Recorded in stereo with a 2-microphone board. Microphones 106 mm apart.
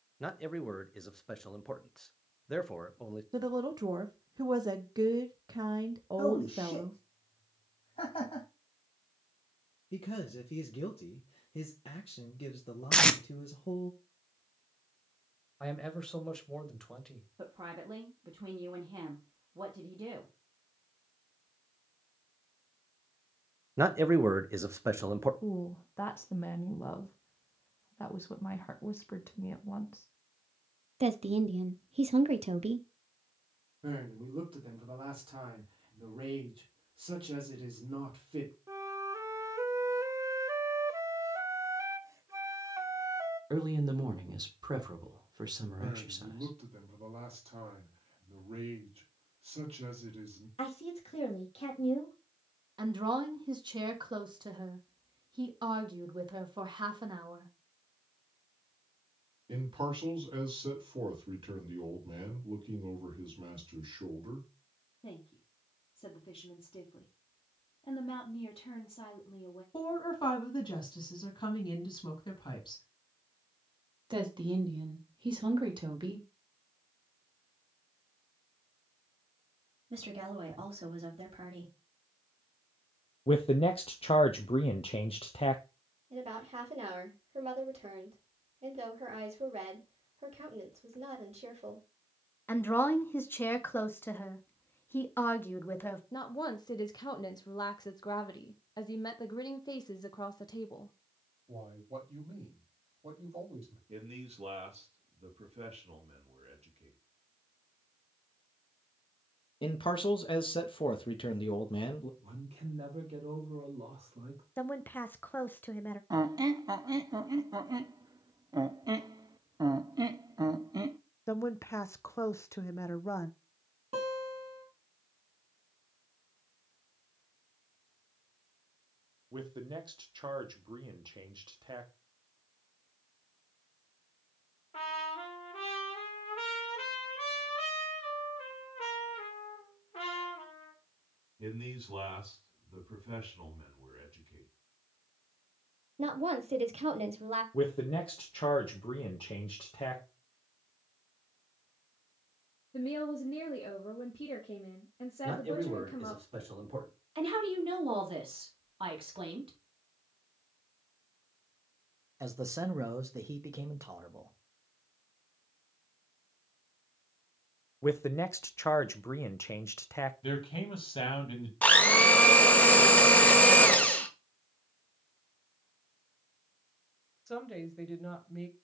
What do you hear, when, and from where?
0.2 s a man speaking: 5° left (ahead or behind), 0.8 m
3.3 s a woman speaking: 40° right (ahead or behind), 1.0 m
6.2 s a man speaking: 65° left (ahead or behind), 2 m
9.9 s a man speaking: 65° left (ahead or behind), 0.9 m
12.9 s tape being pulled: 10° left (ahead or behind), 0.6 m
15.6 s a man speaking: 5° left (ahead or behind), 1.3 m
17.4 s a woman speaking: 45° right (ahead or behind), 1.0 m
23.8 s a man speaking: 25° right (ahead or behind), 0.7 m
25.4 s a woman speaking: 20° left (ahead or behind), 0.8 m
31.0 s a woman speaking: 80° right, 0.5 m
33.8 s a man speaking: 55° right (ahead or behind), 2.5 m
38.7 s a flute: 30° right (ahead or behind), 0.5 m
43.5 s a man speaking: 40° right (ahead or behind), 1.3 m
45.8 s a man speaking: 80° right, 3 m
50.6 s a woman speaking: 75° left (ahead or behind), 1.9 m
52.8 s a woman speaking: 45° right (ahead or behind), 1.4 m
59.5 s a man speaking: 55° right (ahead or behind), 3.5 m
65.0 s a woman speaking: 60° left (ahead or behind), 2 m
69.7 s a woman speaking: 45° left (ahead or behind), 2.5 m
74.1 s a woman speaking: 50° right (ahead or behind), 1.6 m
79.9 s a woman speaking: 70° right (ahead or behind), 3.5 m
83.3 s a man speaking: 65° left (ahead or behind), 0.5 m
86.1 s a woman speaking: 90° right, 3.5 m
92.5 s a woman speaking: 20° left (ahead or behind), 1.0 m
96.1 s a woman speaking: 40° left (ahead or behind), 1.0 m
101.5 s a man speaking: 75° right (ahead or behind), 3.5 m
103.9 s a man speaking: 90° right, 2 m
109.6 s a man speaking: 55° left (ahead or behind), 1.1 m
112.2 s a man speaking: 90° right, 2.5 m
114.6 s a woman speaking: 15° left (ahead or behind), 0.8 m
116.1 s a squeak: 35° right (ahead or behind), 0.5 m
121.3 s a woman speaking: 25° left (ahead or behind), 0.6 m
123.9 s a guitar: 80° right, 3.5 m
129.3 s a man speaking: 45° right (ahead or behind), 1.2 m
134.7 s a trumpet: 70° left (ahead or behind), 2 m
141.4 s a man speaking: 65° right (ahead or behind), 4 m
146.0 s a woman speaking: 85° right, 1.0 m
147.5 s a man speaking: 60° left (ahead or behind), 1.4 m
152.7 s a woman speaking: 70° left (ahead or behind), 1.5 m
155.2 s a man speaking: 85° right, 3.5 m
157.2 s a woman speaking: 55° right (ahead or behind), 2 m
162.2 s a man speaking: 30° right (ahead or behind), 0.9 m
167.8 s a man speaking: 25° left (ahead or behind), 0.6 m
170.2 s a man speaking: 55° left (ahead or behind), 1.8 m
171.6 s a blender: 15° left (ahead or behind), 0.9 m
177.3 s a woman speaking: 5° left (ahead or behind), 1.4 m